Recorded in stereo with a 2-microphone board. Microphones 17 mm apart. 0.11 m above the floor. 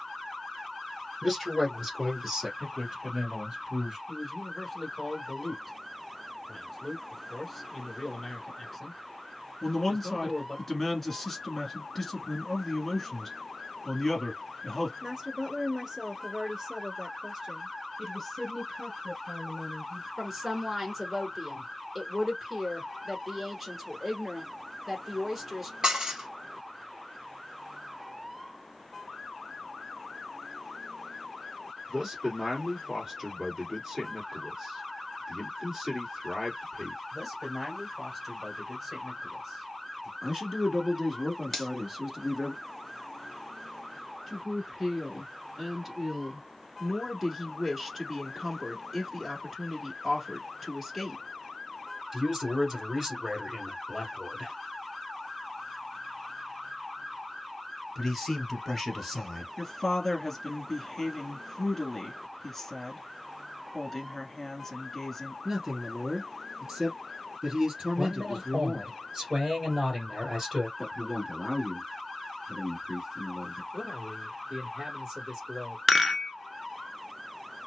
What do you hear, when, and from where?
1.2 s a man speaking: 10° right (ahead or behind), 1.6 m; by 2.5 s 30° right (ahead or behind), 1.5 m
2.6 s a man speaking: 40° right (ahead or behind), 1.6 m
4.1 s a man speaking: centre (ahead or behind), 1.2 m
9.6 s a man speaking: 15° left (ahead or behind), 1.3 m
15.0 s a woman speaking: 30° right (ahead or behind), 1.2 m
18.0 s a woman speaking: centre (ahead or behind), 1.7 m
20.2 s a woman speaking: 10° right (ahead or behind), 1.2 m
25.8 s dishes clattering: 45° right (ahead or behind), 1.2 m
31.9 s a man speaking: 35° right (ahead or behind), 2.0 m
37.1 s a man speaking: 5° right (ahead or behind), 1.6 m
40.2 s a man speaking: 20° right (ahead or behind), 1.1 m
41.5 s a finger snap: 5° left (ahead or behind), 1.5 m
44.3 s a woman speaking: 25° right (ahead or behind), 1.2 m
46.8 s a woman speaking: 20° right (ahead or behind), 1.2 m
52.1 s a man speaking: 30° right (ahead or behind), 1.6 m
58.0 s a man speaking: 15° right (ahead or behind), 1.4 m
59.6 s a woman speaking: 20° left (ahead or behind), 1.2 m
65.5 s a man speaking: 30° right (ahead or behind), 2 m
68.0 s a man speaking: 30° right (ahead or behind), 1.6 m
70.8 s a man speaking: 25° right (ahead or behind), 1.1 m
73.7 s a man speaking: 20° right (ahead or behind), 1.2 m
75.9 s a rattle: 5° right (ahead or behind), 0.7 m